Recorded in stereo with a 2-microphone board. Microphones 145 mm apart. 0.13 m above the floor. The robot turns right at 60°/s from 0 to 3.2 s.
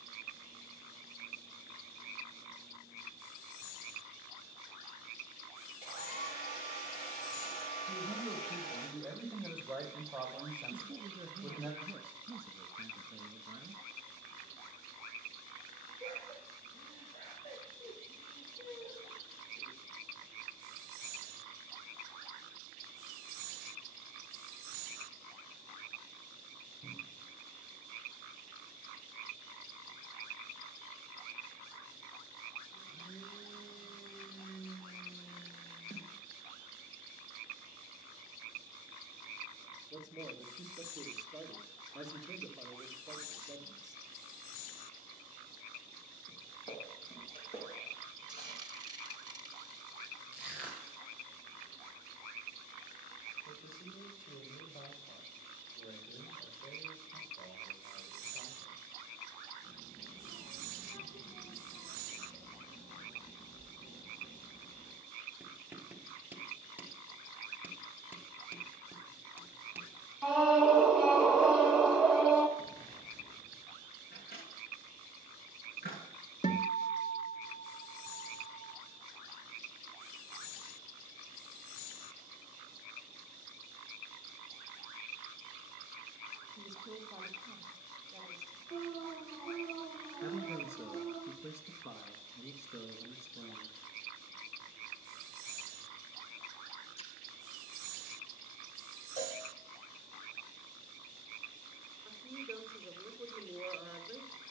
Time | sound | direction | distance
5.8 | a hair dryer | 40° left (ahead or behind) | 7.5 m
7.9 | a man speaking | 5° right (ahead or behind) | 3.5 m
10.7 | a man speaking | 40° right (ahead or behind) | 1.3 m
16.0 | laughter | 30° left (ahead or behind) | 6.5 m
26.8 | a cupboard door | 5° right (ahead or behind) | 3 m
32.7 | a blender | 75° left (ahead or behind) | 3 m
35.9 | a snare drum | 50° left (ahead or behind) | 3 m
39.9 | a man speaking | centre (ahead or behind) | 1.7 m
46.3 | footsteps | 25° left (ahead or behind) | 4.5 m
48.3 | frying | 30° right (ahead or behind) | 1.1 m
50.3 | crushing | centre (ahead or behind) | 4.5 m
53.5 | a man speaking | 65° left (ahead or behind) | 5 m
59.6 | a child speaking | 30° left (ahead or behind) | 7.5 m
65.4 | writing | 10° right (ahead or behind) | 1.3 m
70.2 | a scream | 5° right (ahead or behind) | 1.3 m
72.6 | an explosion | 25° left (ahead or behind) | 7 m
74.1 | a microwave | 80° left | 8 m
76.4 | a guitar | 55° left (ahead or behind) | 0.9 m
86.6 | a woman speaking | 20° right (ahead or behind) | 1.3 m
88.7 | an alarm | 15° left (ahead or behind) | 4 m
90.2 | a man speaking | 20° left (ahead or behind) | 1.3 m
97.0 | a splash | 45° left (ahead or behind) | 1.9 m
99.2 | a cowbell | 55° left (ahead or behind) | 1.9 m
102.0 | a woman speaking | 15° right (ahead or behind) | 1.3 m